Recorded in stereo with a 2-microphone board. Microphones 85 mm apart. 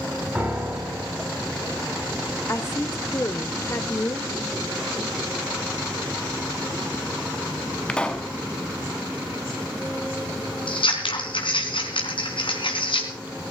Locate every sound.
0.3 s a piano: 15° right (ahead or behind), 3 m
2.5 s a woman speaking: 35° left (ahead or behind), 1.3 m
7.9 s a pop: 10° left (ahead or behind), 1.0 m
10.7 s scissors: 75° left (ahead or behind), 3 m